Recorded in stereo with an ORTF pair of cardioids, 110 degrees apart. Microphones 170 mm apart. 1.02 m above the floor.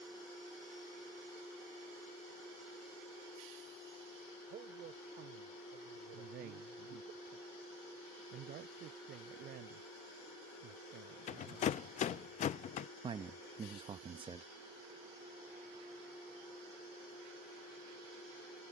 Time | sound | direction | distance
4.5 | a man speaking | 65° right | ?
6.1 | a man speaking | 65° right | ?
11.3 | a rattle | 45° left | ?
13.0 | a man speaking | 30° right | ?